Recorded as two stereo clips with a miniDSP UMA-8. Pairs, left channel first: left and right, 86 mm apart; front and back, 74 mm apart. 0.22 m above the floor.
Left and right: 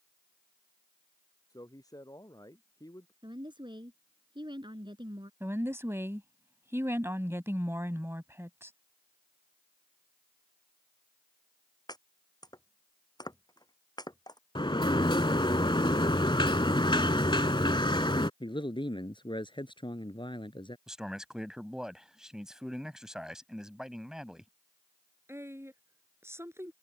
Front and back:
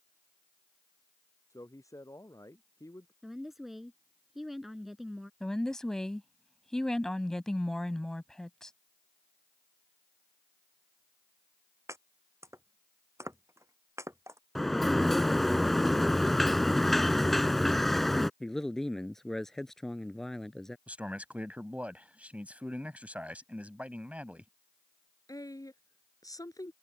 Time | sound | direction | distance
1.5 | a man speaking | 45° left | ?
3.2 | a woman speaking | 95° right | ?
5.4 | a woman speaking | 75° right | ?
11.9 | chopping | 130° left | ?
14.6 | a sliding door | 85° left | ?
18.4 | a man speaking | 85° left | ?
20.9 | a man speaking | 160° right | ?
25.3 | a woman speaking | 35° right | ?